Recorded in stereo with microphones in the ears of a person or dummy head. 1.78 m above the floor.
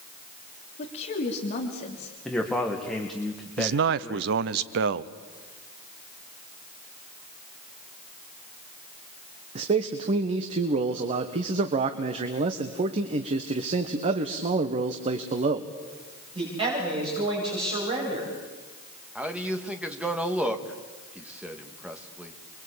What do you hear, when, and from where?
0.8 s a woman speaking: 35° left (ahead or behind), 3 m
2.2 s a man speaking: centre (ahead or behind), 2 m
3.6 s a man speaking: 65° right (ahead or behind), 0.9 m
9.6 s a man speaking: 35° right (ahead or behind), 1.3 m
16.4 s a man speaking: 35° right (ahead or behind), 8 m
19.1 s a man speaking: 10° right (ahead or behind), 2 m